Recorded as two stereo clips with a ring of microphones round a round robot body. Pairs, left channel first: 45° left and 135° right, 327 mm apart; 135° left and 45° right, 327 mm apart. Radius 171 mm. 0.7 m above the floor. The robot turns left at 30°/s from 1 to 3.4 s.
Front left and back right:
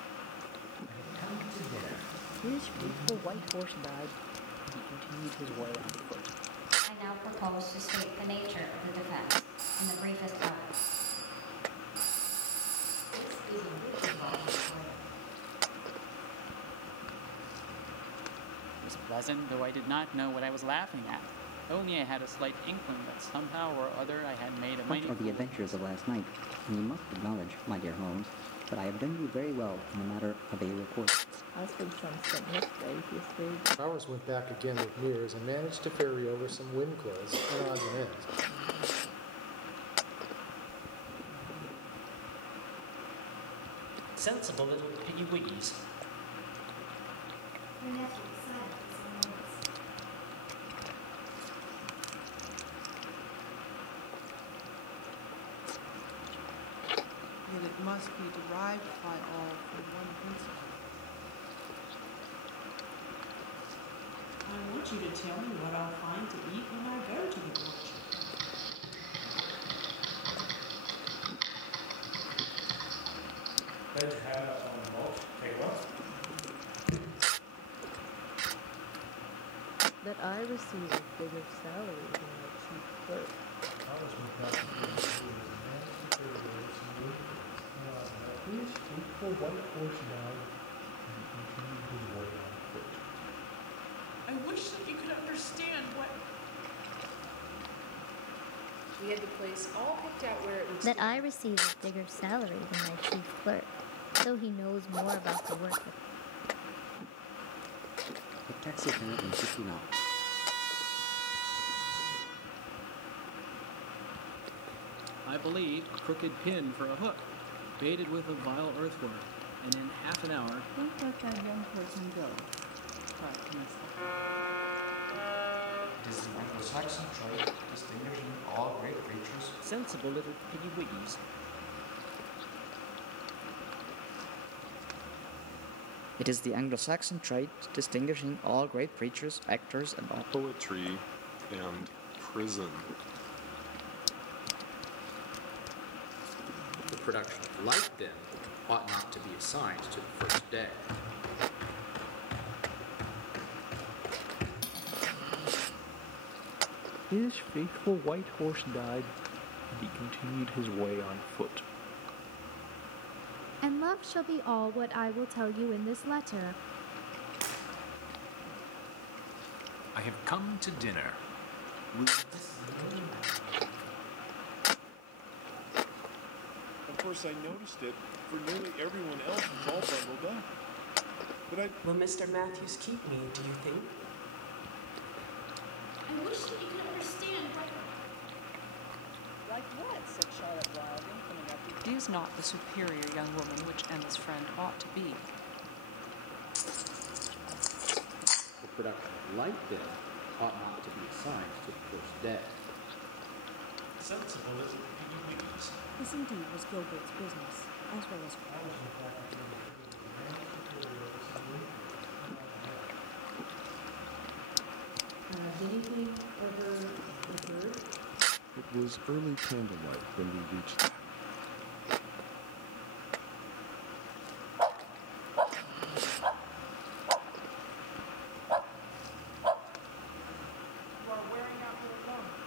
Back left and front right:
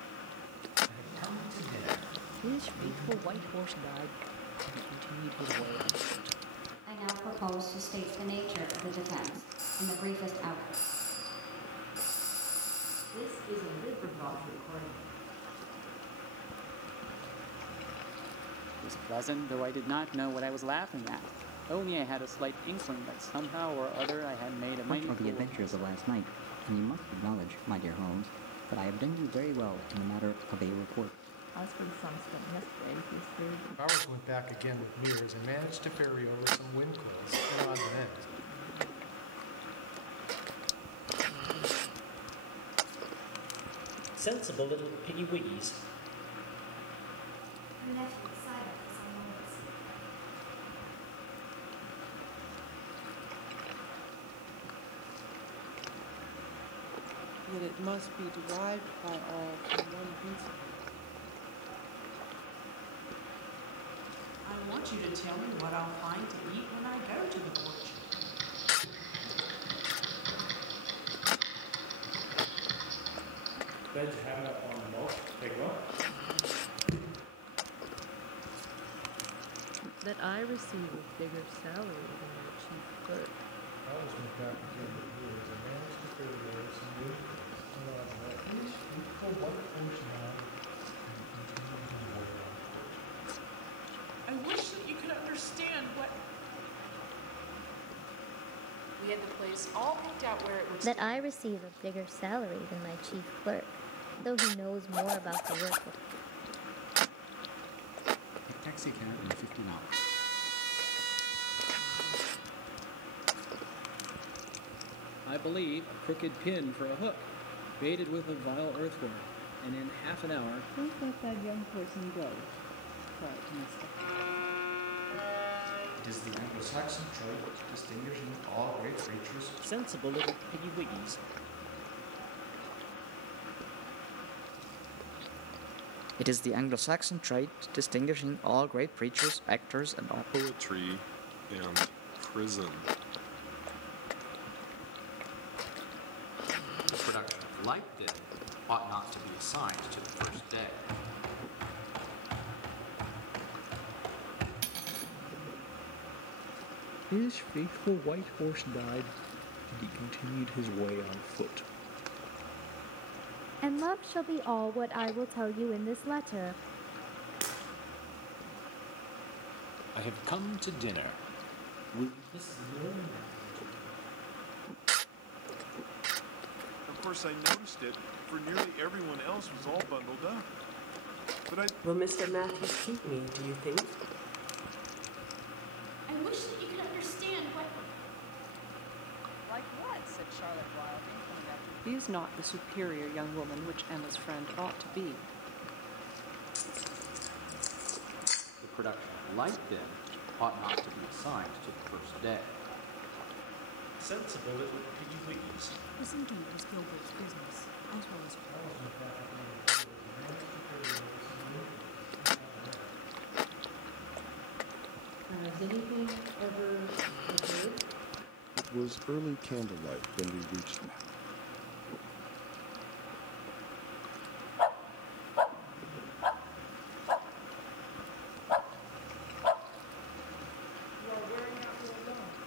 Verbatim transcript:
This beautiful white horse died to be continued with royal action. I now propose to state the nature of the defense in the briefest terms. This is a written claim. It was pleasant, though I did not know what I was laughing at. Only I had a slight inkling that somehow or other I had made a mighty... What are the adventures of last night? And you must acknowledge, my dear Holmes, that I have done you very well in the matter of a report. Alfred's son spent next day with his food. Charles went back again with mirrors and managed to ferry over some wind quills and odds and ends. Sensible little piggy-wiggies. Your nephew is silent for some moments. Yet it must be derived by all from one principle. I want you to tell me what I'll find to eat when I go to the gorge. Let's have it on the boat, table. That I receive a bigger salary than my chief clerk. I was in fact doing as a management surveyor some good things. And I was like, please, we pull white horse down and continue to do it. I wish that you could understand what... We had the place all picked out where it was... That I receive a bigger salary than my chief clerk, though he knows more about the work of... The taxi apparently took you out. I believe a crooked pin for a hook, baited with a vile earthworm, and in half an hour... Don't let that young person go. It is the Anglo-Saxon trait distinguishing all great creatures. Sensible little piggy-wiggies. It is the Anglo-Saxon trait distinguishing all great preachers, actors, and all poetry and prison. The production of light, then, ought not to be assigned to the first day. His faithful white horse died, and he continued his way on foot. And love shall be all what I will tell you in this letter. I have come to dinner. Of course, I noticed it, for nearly everyone else was all bundled up. But I... Will Mister Matthews keep me, do you think? I wish that you could understand what... Like what, said Charlotte Wilder. He is not the superior young woman which Emma's friend ought to be. The production of light, then, ought not to be assigned to the first day. Sensible as it please. This indeed was Gilbert's business, as well as Has anything ever occurred? It was early candlelight when we reached it.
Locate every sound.
0.9 s a man speaking: 15° right, 5 m; by 3.4 s 85° right, 5 m
2.4 s a man speaking: 10° right, 1.0 m; by 6.4 s 40° right, 1.0 m
6.9 s a woman speaking: 125° right, 8.5 m
9.6 s a doorbell: 145° right, 7 m
13.1 s a man speaking: 40° left, 9 m
18.8 s a man speaking: 125° right, 1.2 m
24.9 s a man speaking: 45° right, 1.3 m
31.6 s a woman speaking: 115° left, 0.9 m
33.8 s a man speaking: 150° left, 2.5 m
37.3 s a cough: 60° right, 7.5 m
44.2 s a man speaking: 155° right, 4 m
47.8 s a woman speaking: 25° right, 8.5 m
57.5 s a woman speaking: 25° left, 1.8 m
64.5 s a woman speaking: 25° right, 6.5 m
67.5 s typing on a keyboard: 100° right, 5 m
74.0 s hammering: 20° left, 8.5 m
80.0 s a woman speaking: 30° right, 0.7 m
83.9 s a man speaking: 15° left, 4 m
88.5 s a man speaking: 140° left, 3.5 m
94.3 s a woman speaking: straight ahead, 4.5 m
99.0 s a woman speaking: 70° right, 4 m
100.8 s a woman speaking: 45° left, 0.6 m
104.9 s a zipper: 145° left, 0.8 m
108.5 s a man speaking: 125° left, 1.5 m
109.9 s a trumpet: 105° right, 3.5 m
115.3 s a man speaking: 170° right, 1.4 m
120.8 s a woman speaking: 160° right, 1.5 m
124.0 s a violin: 130° left, 5 m
126.0 s a man speaking: 20° left, 7 m
129.6 s a man speaking: 95° right, 0.8 m
136.2 s a man speaking: 85° right, 0.5 m
140.3 s a man speaking: 50° right, 0.9 m
146.9 s a man speaking: 100° left, 2.5 m
149.8 s running footsteps: straight ahead, 7 m; by 154.5 s 25° right, 6 m
154.6 s cutlery clinking: 35° right, 2.5 m
157.1 s a man speaking: 125° left, 1.0 m
163.6 s a woman speaking: 130° right, 0.6 m
167.4 s breaking glass: 100° right, 7 m
169.9 s a man speaking: 65° left, 1.5 m
172.3 s a man speaking: 120° right, 9.5 m
176.9 s a man speaking: 70° right, 1.3 m
181.8 s a woman speaking: 130° right, 3.5 m
186.1 s a woman speaking: 5° right, 5.5 m
189.5 s a woman speaking: 115° left, 1.2 m
191.8 s a woman speaking: 40° left, 1.1 m
196.6 s tearing paper: 75° left, 1.1 m
198.6 s a man speaking: 70° right, 2 m
204.0 s a man speaking: 100° right, 5 m
206.0 s a woman speaking: 115° left, 1.0 m
208.5 s a man speaking: 70° left, 6 m
215.3 s a woman speaking: 90° right, 3 m
218.6 s a man speaking: 135° right, 0.6 m
224.6 s a dog barking: 150° left, 1.1 m
231.0 s a woman speaking: 165° right, 4 m